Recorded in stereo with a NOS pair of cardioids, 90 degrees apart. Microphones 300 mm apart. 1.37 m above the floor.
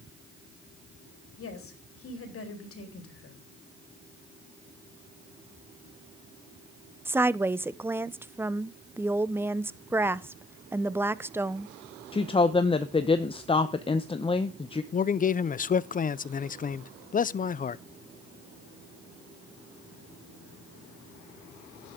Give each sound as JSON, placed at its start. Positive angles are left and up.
{"t": 1.4, "sound": "a woman speaking", "azimuth_deg": 45, "distance_m": 3.5}
{"t": 7.0, "sound": "a woman speaking", "azimuth_deg": -10, "distance_m": 0.5}
{"t": 12.1, "sound": "a woman speaking", "azimuth_deg": 20, "distance_m": 0.7}
{"t": 14.9, "sound": "a man speaking", "azimuth_deg": 30, "distance_m": 0.5}